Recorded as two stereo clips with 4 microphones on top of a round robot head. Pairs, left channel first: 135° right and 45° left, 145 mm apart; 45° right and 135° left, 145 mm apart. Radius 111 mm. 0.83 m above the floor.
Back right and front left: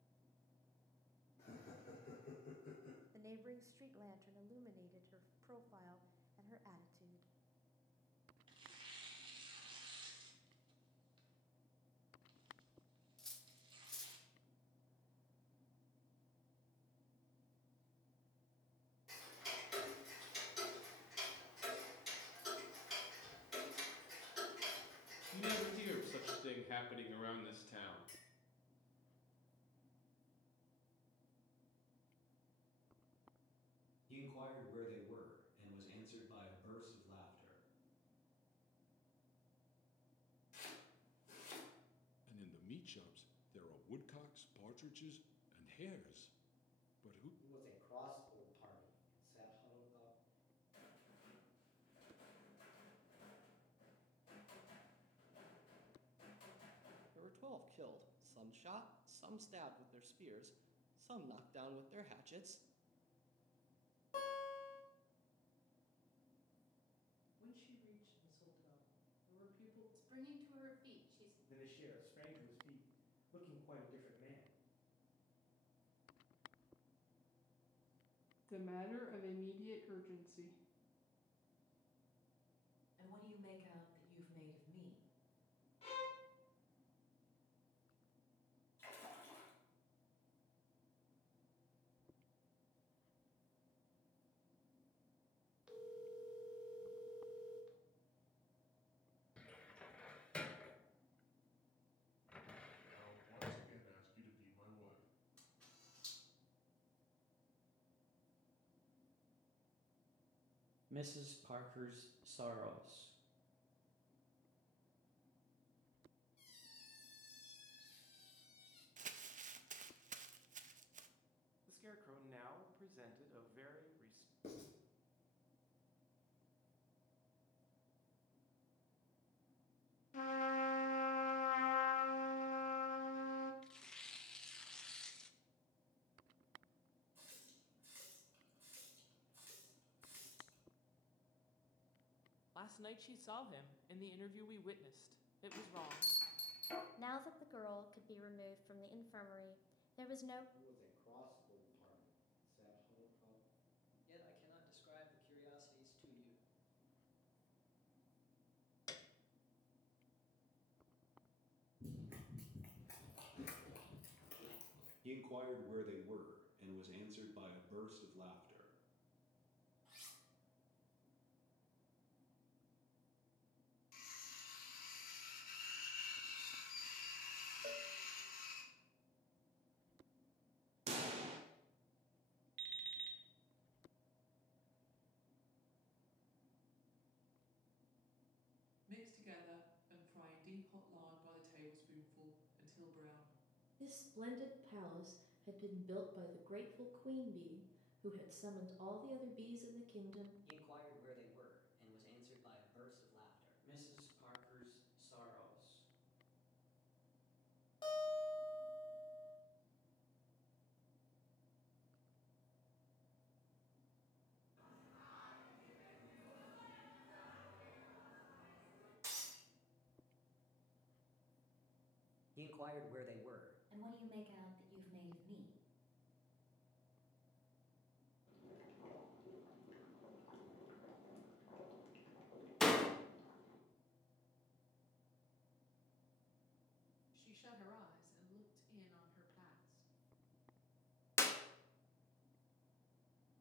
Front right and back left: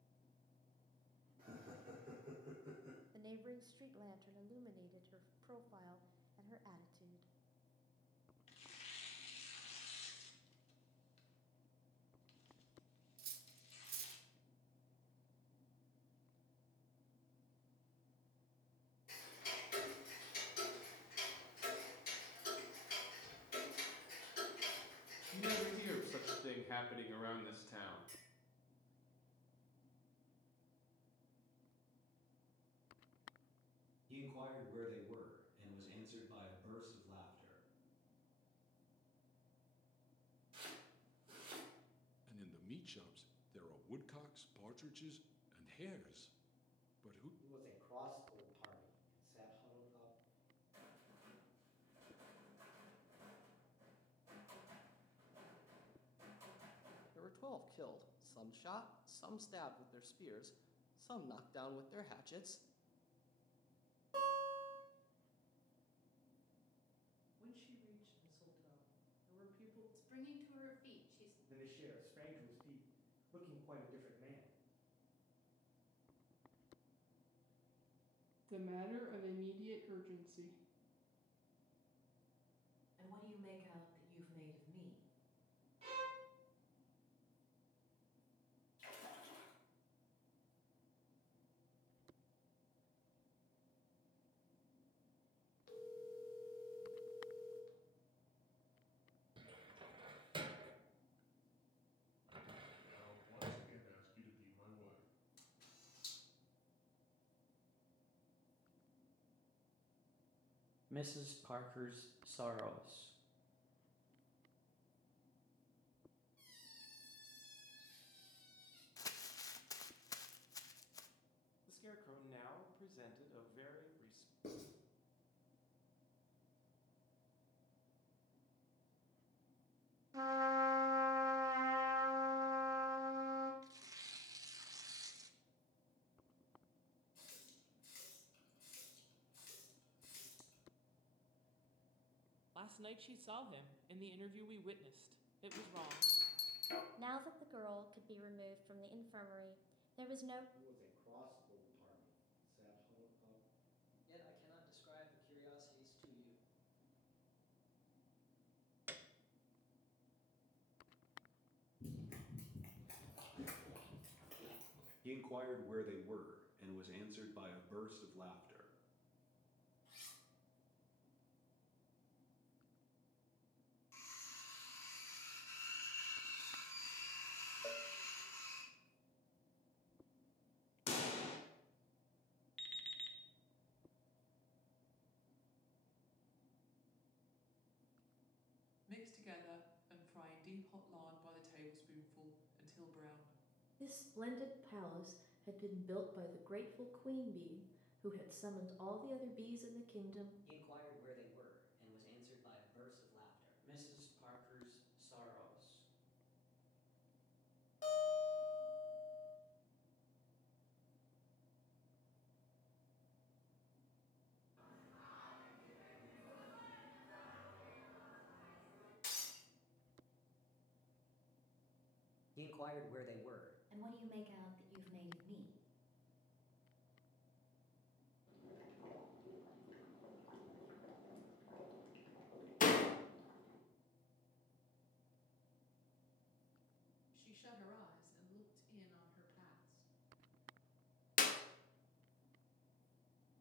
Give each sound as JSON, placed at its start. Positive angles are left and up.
{"t": 1.4, "sound": "laughter", "azimuth_deg": -175, "distance_m": 1.9}
{"t": 3.1, "sound": "a woman speaking", "azimuth_deg": 100, "distance_m": 0.7}
{"t": 8.5, "sound": "tearing paper", "azimuth_deg": -5, "distance_m": 0.6}
{"t": 13.2, "sound": "cutlery clinking", "azimuth_deg": 140, "distance_m": 0.6}
{"t": 19.1, "sound": "ticking", "azimuth_deg": -45, "distance_m": 4.0}
{"t": 25.3, "sound": "a man speaking", "azimuth_deg": -115, "distance_m": 1.4}
{"t": 28.1, "sound": "a clink", "azimuth_deg": -165, "distance_m": 3.5}
{"t": 34.1, "sound": "a man speaking", "azimuth_deg": -175, "distance_m": 3.5}
{"t": 40.5, "sound": "chopping", "azimuth_deg": -170, "distance_m": 1.9}
{"t": 42.3, "sound": "a man speaking", "azimuth_deg": -135, "distance_m": 0.5}
{"t": 47.4, "sound": "a man speaking", "azimuth_deg": -140, "distance_m": 3.0}
{"t": 50.7, "sound": "a rattle", "azimuth_deg": -160, "distance_m": 5.0}
{"t": 57.1, "sound": "a man speaking", "azimuth_deg": 15, "distance_m": 0.6}
{"t": 64.1, "sound": "a guitar", "azimuth_deg": -160, "distance_m": 2.5}
{"t": 67.4, "sound": "a woman speaking", "azimuth_deg": -130, "distance_m": 4.5}
{"t": 70.0, "sound": "a woman speaking", "azimuth_deg": -15, "distance_m": 2.5}
{"t": 71.5, "sound": "a man speaking", "azimuth_deg": -155, "distance_m": 1.8}
{"t": 78.5, "sound": "a woman speaking", "azimuth_deg": 155, "distance_m": 0.9}
{"t": 83.0, "sound": "a woman speaking", "azimuth_deg": -125, "distance_m": 4.0}
{"t": 85.8, "sound": "a violin", "azimuth_deg": 180, "distance_m": 1.8}
{"t": 88.8, "sound": "a splash", "azimuth_deg": -65, "distance_m": 2.5}
{"t": 95.7, "sound": "a phone ringing", "azimuth_deg": -40, "distance_m": 1.3}
{"t": 99.4, "sound": "a cupboard door", "azimuth_deg": 150, "distance_m": 0.6}
{"t": 102.7, "sound": "a man speaking", "azimuth_deg": -85, "distance_m": 3.5}
{"t": 105.4, "sound": "a camera shutter", "azimuth_deg": -50, "distance_m": 4.5}
{"t": 110.9, "sound": "a man speaking", "azimuth_deg": 60, "distance_m": 0.7}
{"t": 116.4, "sound": "a squeak", "azimuth_deg": -120, "distance_m": 0.5}
{"t": 119.0, "sound": "crumpling", "azimuth_deg": 20, "distance_m": 0.5}
{"t": 121.7, "sound": "a man speaking", "azimuth_deg": -25, "distance_m": 1.2}
{"t": 124.4, "sound": "writing", "azimuth_deg": -90, "distance_m": 2.5}
{"t": 130.1, "sound": "a trumpet", "azimuth_deg": -160, "distance_m": 0.9}
{"t": 133.6, "sound": "tearing paper", "azimuth_deg": 145, "distance_m": 0.7}
{"t": 137.2, "sound": "a running tap", "azimuth_deg": -30, "distance_m": 2.0}
{"t": 142.6, "sound": "a woman speaking", "azimuth_deg": 170, "distance_m": 0.5}
{"t": 145.5, "sound": "a bell", "azimuth_deg": -55, "distance_m": 0.5}
{"t": 147.0, "sound": "a woman speaking", "azimuth_deg": 175, "distance_m": 0.6}
{"t": 150.5, "sound": "a man speaking", "azimuth_deg": -175, "distance_m": 2.0}
{"t": 154.1, "sound": "a man speaking", "azimuth_deg": -110, "distance_m": 1.7}
{"t": 158.9, "sound": "a piano", "azimuth_deg": -165, "distance_m": 0.6}
{"t": 161.8, "sound": "running footsteps", "azimuth_deg": -15, "distance_m": 1.1}
{"t": 165.0, "sound": "a man speaking", "azimuth_deg": 60, "distance_m": 1.2}
{"t": 169.8, "sound": "cutlery clinking", "azimuth_deg": -40, "distance_m": 4.5}
{"t": 173.9, "sound": "cutlery clinking", "azimuth_deg": -120, "distance_m": 1.1}
{"t": 177.6, "sound": "a cowbell", "azimuth_deg": 25, "distance_m": 0.7}
{"t": 180.9, "sound": "a pop", "azimuth_deg": 0, "distance_m": 1.0}
{"t": 182.6, "sound": "an alarm clock", "azimuth_deg": 40, "distance_m": 0.8}
{"t": 188.9, "sound": "a woman speaking", "azimuth_deg": 50, "distance_m": 2.5}
{"t": 193.8, "sound": "a woman speaking", "azimuth_deg": 60, "distance_m": 1.1}
{"t": 200.4, "sound": "a man speaking", "azimuth_deg": -85, "distance_m": 4.5}
{"t": 203.6, "sound": "a man speaking", "azimuth_deg": -140, "distance_m": 4.0}
{"t": 207.8, "sound": "a guitar", "azimuth_deg": -80, "distance_m": 1.7}
{"t": 214.6, "sound": "singing", "azimuth_deg": -125, "distance_m": 2.0}
{"t": 219.0, "sound": "breaking glass", "azimuth_deg": -25, "distance_m": 2.0}
{"t": 222.4, "sound": "a man speaking", "azimuth_deg": -5, "distance_m": 1.1}
{"t": 223.7, "sound": "a woman speaking", "azimuth_deg": 90, "distance_m": 1.6}
{"t": 228.3, "sound": "boiling", "azimuth_deg": -95, "distance_m": 2.0}
{"t": 232.6, "sound": "a door slam", "azimuth_deg": -50, "distance_m": 1.0}
{"t": 237.1, "sound": "a woman speaking", "azimuth_deg": -70, "distance_m": 2.0}
{"t": 241.2, "sound": "a clap", "azimuth_deg": -65, "distance_m": 0.9}